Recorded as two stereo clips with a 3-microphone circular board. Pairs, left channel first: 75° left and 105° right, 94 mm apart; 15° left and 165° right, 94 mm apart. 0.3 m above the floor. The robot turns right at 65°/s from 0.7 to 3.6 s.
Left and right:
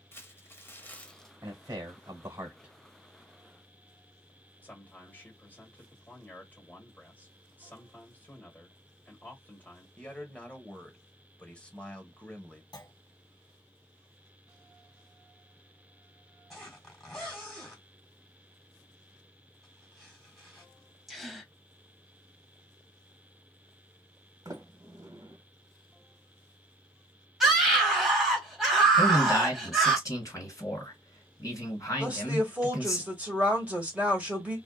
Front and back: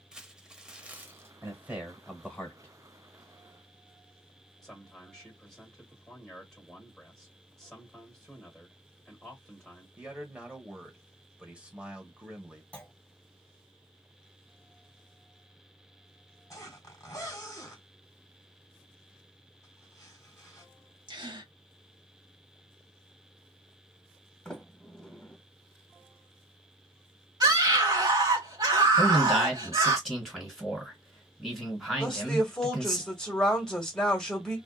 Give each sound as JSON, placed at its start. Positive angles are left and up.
{"t": 0.1, "sound": "crumpling", "azimuth_deg": 115, "distance_m": 0.5}
{"t": 1.4, "sound": "a man speaking", "azimuth_deg": -125, "distance_m": 1.1}
{"t": 4.6, "sound": "a man speaking", "azimuth_deg": 85, "distance_m": 1.4}
{"t": 10.0, "sound": "a man speaking", "azimuth_deg": 135, "distance_m": 0.9}
{"t": 12.7, "sound": "a clunk", "azimuth_deg": 85, "distance_m": 0.7}
{"t": 16.5, "sound": "a zipper", "azimuth_deg": -5, "distance_m": 1.6}
{"t": 21.1, "sound": "a gasp", "azimuth_deg": 165, "distance_m": 0.6}
{"t": 24.4, "sound": "a sliding door", "azimuth_deg": -70, "distance_m": 0.8}
{"t": 27.4, "sound": "a scream", "azimuth_deg": 170, "distance_m": 1.4}
{"t": 29.0, "sound": "a man speaking", "azimuth_deg": 110, "distance_m": 1.9}
{"t": 32.0, "sound": "a woman speaking", "azimuth_deg": -55, "distance_m": 1.2}